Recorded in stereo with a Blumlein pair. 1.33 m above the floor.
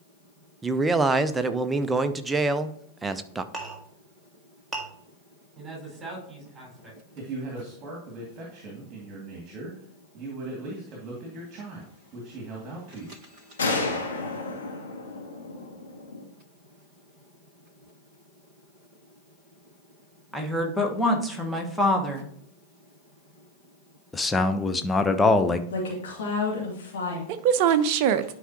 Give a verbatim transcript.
You realize that it will mean going to jail? Asked Doc. It has a southeast aspect. If you had a spark of affection in your nature, you would at least have looked at your child, which she held out to you. I heard but once from my father. The sound was not at all like... Like a cloud of fire. It was on shirts.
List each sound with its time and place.
0.6 s a man speaking: 15° right, 0.6 m
3.5 s a clink: 5° right, 1.6 m
5.5 s a man speaking: 15° right, 5 m
7.2 s a man speaking: 30° right, 2.5 m
13.6 s a gunshot: 70° left, 1.7 m
20.3 s a woman speaking: straight ahead, 1.5 m
24.1 s a man speaking: 10° left, 0.7 m
25.7 s a woman speaking: 60° left, 2.5 m
27.3 s a woman speaking: 45° right, 0.6 m